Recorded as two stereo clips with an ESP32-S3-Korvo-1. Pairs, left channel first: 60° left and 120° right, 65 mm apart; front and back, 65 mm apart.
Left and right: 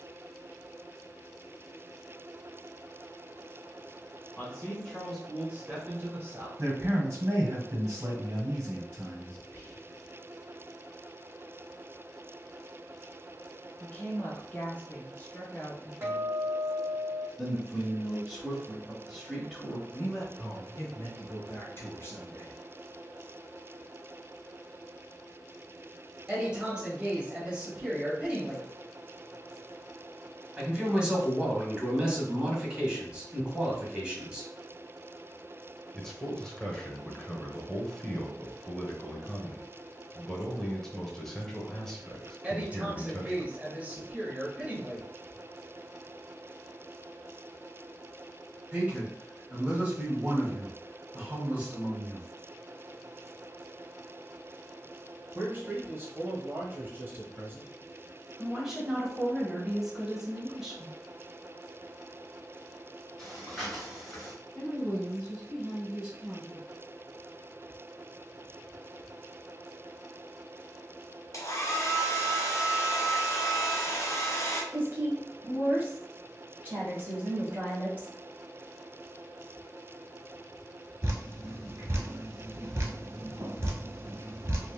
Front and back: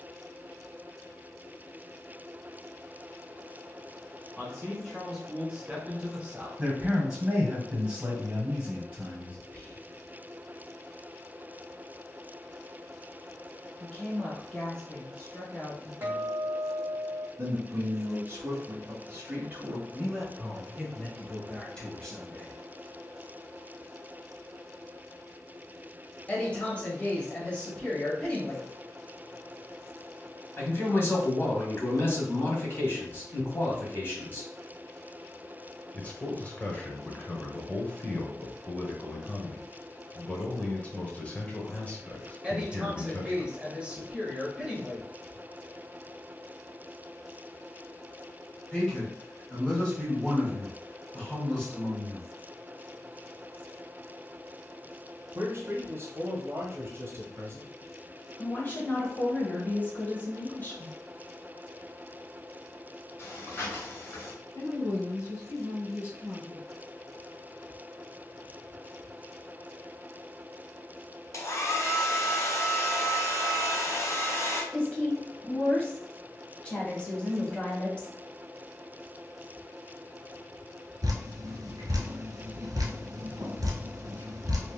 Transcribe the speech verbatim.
On seeing Charles Gould step into the South, Their parents may have been slightly uneasy at times. He came up, gasping, struck out, and Then the fleeing rode swiftly up the street to her. We left home and meant to go back to her someday. Eddie Thompson gazed at his superior pityingly. I can feel myself wallowing into a mess of modifications and qualifications. Its full discussion would cover the whole field of political economy, but only its most essential aspects. Eddie Thompson gazed at his superior pityingly. Take it, and let us be one of you, the humblest among you. Queer Street is full of lodgers just at present. And why should not a foreigner be as good as an Englishman? Henry Williams was behind his counter. Is Keith worse? Chattered Susan with dry lips.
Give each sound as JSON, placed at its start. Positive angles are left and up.
{"t": 4.4, "sound": "a man speaking", "azimuth_deg": 55, "distance_m": 1.2}
{"t": 6.6, "sound": "a man speaking", "azimuth_deg": -105, "distance_m": 1.5}
{"t": 9.5, "sound": "whispering", "azimuth_deg": 55, "distance_m": 1.8}
{"t": 13.8, "sound": "a woman speaking", "azimuth_deg": 60, "distance_m": 1.3}
{"t": 16.0, "sound": "a guitar", "azimuth_deg": -150, "distance_m": 0.9}
{"t": 17.4, "sound": "a man speaking", "azimuth_deg": 155, "distance_m": 1.2}
{"t": 19.9, "sound": "a man speaking", "azimuth_deg": 70, "distance_m": 1.5}
{"t": 26.3, "sound": "a woman speaking", "azimuth_deg": -55, "distance_m": 1.2}
{"t": 30.6, "sound": "a man speaking", "azimuth_deg": -45, "distance_m": 1.8}
{"t": 35.9, "sound": "a man speaking", "azimuth_deg": -10, "distance_m": 0.9}
{"t": 42.4, "sound": "a woman speaking", "azimuth_deg": -135, "distance_m": 0.9}
{"t": 48.7, "sound": "a man speaking", "azimuth_deg": -65, "distance_m": 1.8}
{"t": 55.4, "sound": "a man speaking", "azimuth_deg": -160, "distance_m": 1.2}
{"t": 58.4, "sound": "a woman speaking", "azimuth_deg": -40, "distance_m": 1.3}
{"t": 63.2, "sound": "breathing", "azimuth_deg": -25, "distance_m": 2.0}
{"t": 64.5, "sound": "a woman speaking", "azimuth_deg": -40, "distance_m": 1.9}
{"t": 71.3, "sound": "a hair dryer", "azimuth_deg": 30, "distance_m": 1.3}
{"t": 74.7, "sound": "a woman speaking", "azimuth_deg": -70, "distance_m": 1.5}
{"t": 81.0, "sound": "dripping", "azimuth_deg": -170, "distance_m": 1.1}